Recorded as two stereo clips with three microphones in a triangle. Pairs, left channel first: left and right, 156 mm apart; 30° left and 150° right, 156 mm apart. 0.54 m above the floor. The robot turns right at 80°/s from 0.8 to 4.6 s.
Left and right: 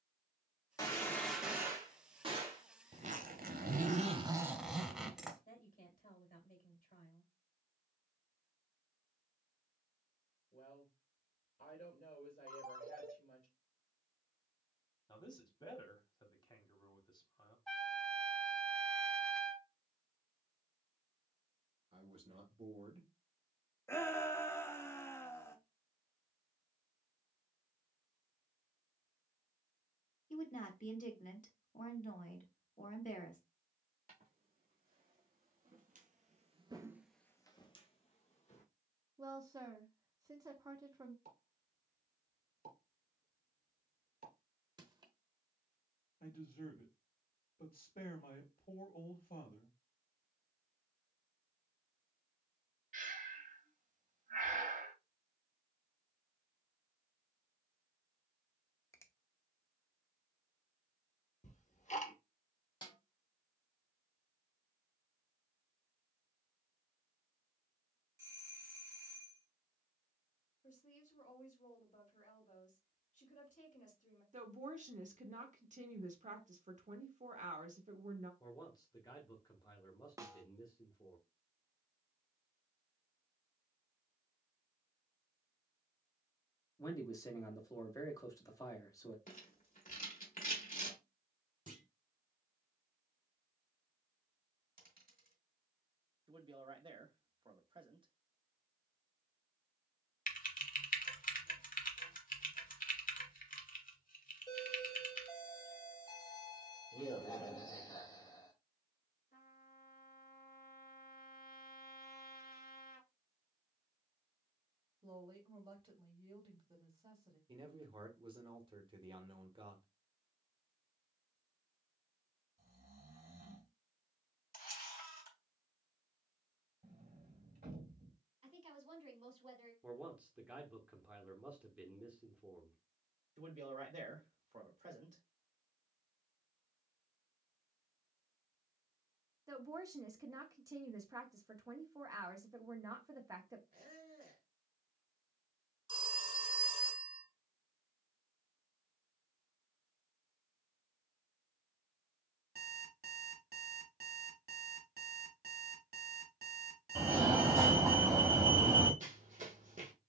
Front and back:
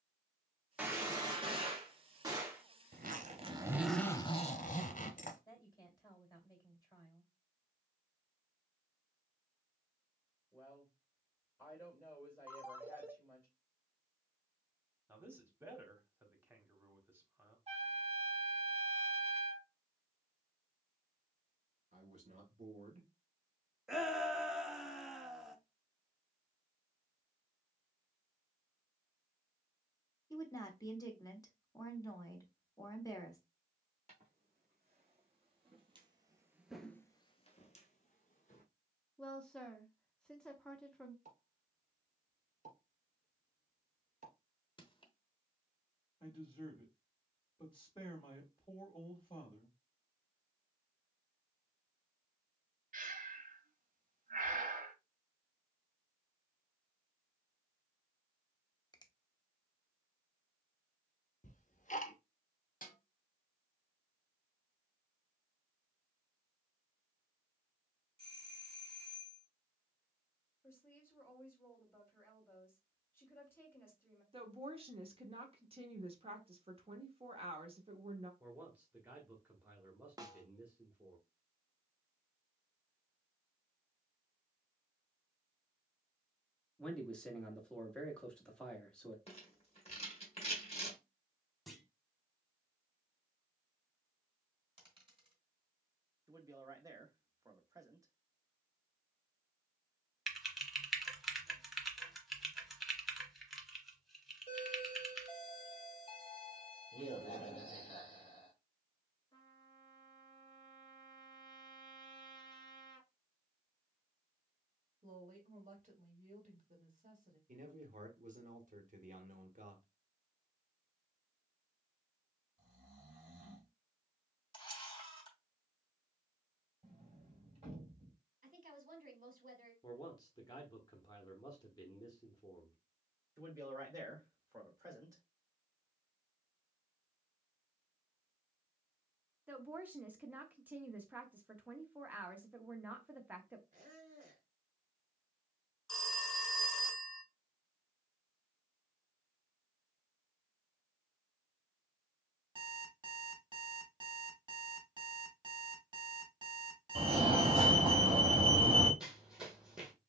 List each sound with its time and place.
0.8 s a gunshot: 135° left, 1.3 m; by 2.6 s 75° right, 1.3 m
2.9 s a zipper: 135° right, 0.8 m; by 5.4 s 5° right, 0.8 m
5.5 s a woman speaking: 95° left, 2.0 m
10.5 s a woman speaking: 100° left, 1.6 m
12.5 s a ringtone: 70° right, 0.6 m
15.1 s a man speaking: 140° left, 1.2 m
17.7 s a trumpet: 175° left, 0.6 m
21.9 s a man speaking: 130° right, 2 m
23.9 s a shout: 125° left, 0.7 m
30.3 s a woman speaking: 90° left, 1.1 m
34.1 s footsteps: 105° right, 2 m; by 38.6 s 60° left, 1.3 m
39.2 s a woman speaking: 50° right, 0.7 m
41.2 s a pop: 115° right, 1.5 m
44.8 s crushing: 30° right, 0.8 m
46.2 s a man speaking: 90° left, 1.6 m
52.9 s breathing: 120° right, 0.7 m
58.9 s a finger snap: 40° left, 0.6 m
61.4 s ticking: 60° left, 0.6 m
62.8 s a snare drum: 35° left, 1.2 m
68.2 s a doorbell: 145° right, 1.7 m
70.6 s a woman speaking: 100° left, 1.9 m
74.3 s a woman speaking: 105° right, 1.1 m
78.4 s a man speaking: 135° left, 1.1 m
80.2 s a snare drum: 130° right, 0.7 m
86.8 s a man speaking: 105° left, 1.1 m
89.3 s a rattle: 70° left, 1.7 m
91.7 s a clunk: 60° right, 1.0 m
94.8 s a dropped coin: 95° right, 2.5 m
96.3 s a man speaking: 100° right, 0.8 m
100.3 s typing on a keyboard: 120° left, 0.9 m
104.5 s a doorbell: 50° left, 1.6 m
109.3 s a trumpet: 90° left, 1.4 m
115.0 s a woman speaking: 135° right, 1.5 m
117.5 s a man speaking: 140° right, 1.1 m
122.6 s snoring: 110° right, 2.5 m
124.5 s a camera shutter: 85° left, 1.3 m
126.8 s a sliding door: 105° right, 2.5 m
128.4 s a woman speaking: 130° right, 1.7 m
129.8 s a man speaking: 15° right, 0.9 m
133.4 s a man speaking: 90° right, 1.8 m
139.5 s a woman speaking: 90° right, 0.8 m
143.7 s a squeak: 115° right, 1.8 m
145.9 s a phone ringing: 55° right, 0.8 m
152.6 s an alarm clock: 90° right, 1.5 m
156.9 s a fire alarm: 140° right, 1.9 m
159.0 s running footsteps: 65° right, 1.1 m